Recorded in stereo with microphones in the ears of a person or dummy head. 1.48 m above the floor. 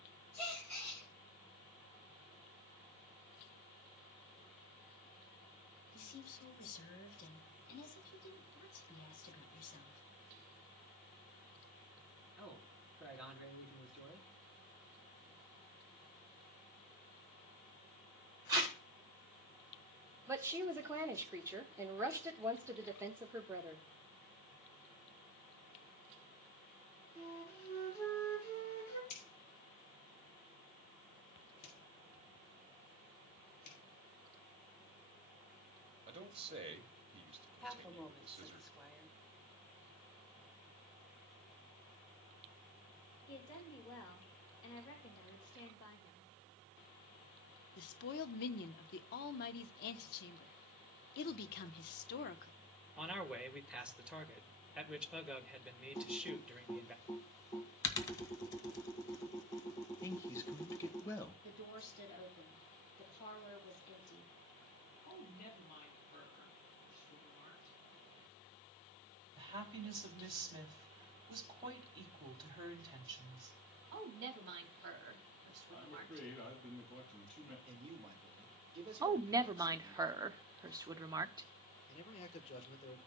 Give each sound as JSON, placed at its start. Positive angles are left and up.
{"t": 0.4, "sound": "a gasp", "side_deg": 5, "distance_m": 4.5}
{"t": 5.9, "sound": "a woman speaking", "side_deg": 50, "distance_m": 3.0}
{"t": 12.4, "sound": "a man speaking", "side_deg": -5, "distance_m": 3.5}
{"t": 18.5, "sound": "tape being pulled", "side_deg": -25, "distance_m": 3.5}
{"t": 20.3, "sound": "a woman speaking", "side_deg": -20, "distance_m": 1.3}
{"t": 27.1, "sound": "a flute", "side_deg": 15, "distance_m": 5.0}
{"t": 29.1, "sound": "a finger snap", "side_deg": 45, "distance_m": 5.5}
{"t": 36.1, "sound": "a man speaking", "side_deg": -35, "distance_m": 1.4}
{"t": 37.6, "sound": "a woman speaking", "side_deg": 0, "distance_m": 1.1}
{"t": 43.3, "sound": "a woman speaking", "side_deg": 30, "distance_m": 1.9}
{"t": 47.8, "sound": "a woman speaking", "side_deg": 55, "distance_m": 0.8}
{"t": 53.0, "sound": "a man speaking", "side_deg": -5, "distance_m": 1.3}
{"t": 56.0, "sound": "typing on a keyboard", "side_deg": 20, "distance_m": 1.7}
{"t": 60.0, "sound": "a man speaking", "side_deg": 15, "distance_m": 1.3}
{"t": 61.4, "sound": "a woman speaking", "side_deg": 25, "distance_m": 3.5}
{"t": 65.0, "sound": "a woman speaking", "side_deg": 50, "distance_m": 6.5}
{"t": 69.4, "sound": "a woman speaking", "side_deg": -30, "distance_m": 3.0}
{"t": 73.9, "sound": "a woman speaking", "side_deg": -60, "distance_m": 1.7}
{"t": 75.7, "sound": "a man speaking", "side_deg": 5, "distance_m": 6.0}
{"t": 77.7, "sound": "a man speaking", "side_deg": -30, "distance_m": 1.6}
{"t": 79.0, "sound": "a woman speaking", "side_deg": -15, "distance_m": 0.6}
{"t": 81.9, "sound": "a man speaking", "side_deg": 35, "distance_m": 1.2}